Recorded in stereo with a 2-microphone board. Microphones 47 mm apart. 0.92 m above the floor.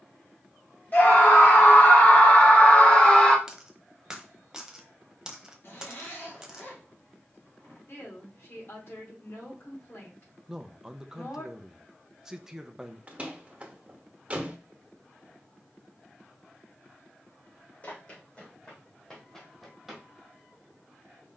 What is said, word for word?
Still, she uttered no complaint. No, on the Nor contrary. Sit here, Bent.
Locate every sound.
0.9 s a scream: 40° left (ahead or behind), 2.5 m; by 3.4 s 20° left (ahead or behind), 1.4 m
3.5 s a dropped coin: 15° right (ahead or behind), 0.9 m
5.6 s a zipper: 60° left (ahead or behind), 2 m
7.9 s a woman speaking: 60° left (ahead or behind), 2.5 m
10.5 s a man speaking: 10° right (ahead or behind), 0.6 m
13.1 s a door slam: 25° right (ahead or behind), 1.0 m
17.8 s running footsteps: 35° left (ahead or behind), 3.5 m; by 20.1 s 10° right (ahead or behind), 2 m